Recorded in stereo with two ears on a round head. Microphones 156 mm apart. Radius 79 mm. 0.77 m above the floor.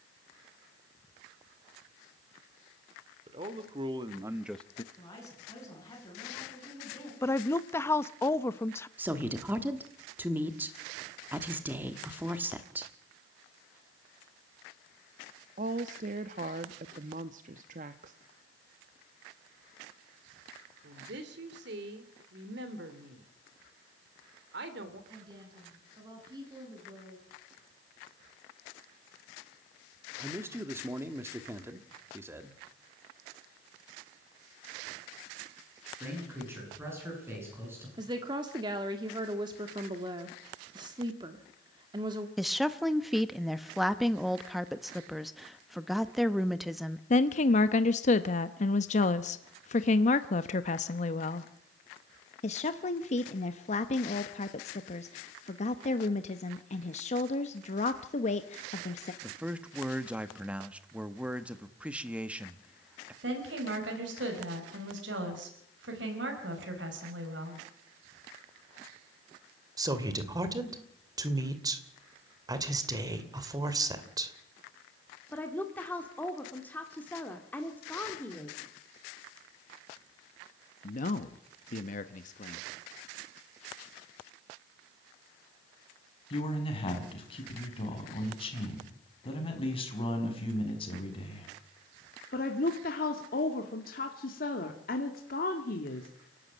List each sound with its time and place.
3.3 s a man speaking: 35° right (ahead or behind), 2.5 m; by 4.8 s 25° left (ahead or behind), 0.7 m
4.9 s a woman speaking: 20° left (ahead or behind), 9 m
7.2 s a woman speaking: 15° left (ahead or behind), 0.7 m
9.0 s a woman speaking: 10° right (ahead or behind), 1.2 m
15.6 s a woman speaking: 45° right (ahead or behind), 0.8 m
20.8 s a woman speaking: 70° right (ahead or behind), 2.5 m
25.1 s a woman speaking: 25° right (ahead or behind), 7.5 m
30.2 s a man speaking: 15° right (ahead or behind), 1.6 m
36.0 s a man speaking: 15° right (ahead or behind), 9.5 m
38.0 s a woman speaking: 25° right (ahead or behind), 1.5 m
42.4 s a woman speaking: centre (ahead or behind), 0.7 m
47.1 s a woman speaking: 40° left (ahead or behind), 0.8 m
52.4 s a woman speaking: 40° left (ahead or behind), 0.9 m
59.2 s a man speaking: 5° right (ahead or behind), 1.1 m
63.2 s a woman speaking: 70° right (ahead or behind), 4.5 m
69.8 s a woman speaking: 20° right (ahead or behind), 2.5 m
75.3 s a woman speaking: 10° left (ahead or behind), 1.9 m
80.8 s a man speaking: 45° left (ahead or behind), 1.0 m
86.3 s a man speaking: 35° left (ahead or behind), 5 m
92.3 s a woman speaking: 50° left (ahead or behind), 1.9 m